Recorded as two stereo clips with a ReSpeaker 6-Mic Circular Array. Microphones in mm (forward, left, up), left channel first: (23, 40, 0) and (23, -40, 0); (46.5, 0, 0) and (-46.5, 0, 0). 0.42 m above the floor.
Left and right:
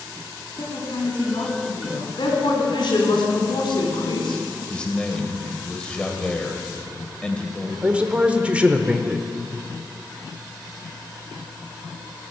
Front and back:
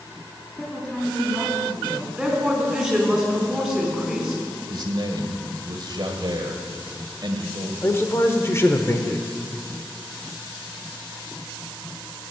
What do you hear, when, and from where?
0.6 s a woman speaking: 80° left, 5 m
2.2 s a woman speaking: 95° left, 3.5 m
4.7 s a man speaking: 165° left, 1.8 m
7.8 s a man speaking: 30° right, 1.0 m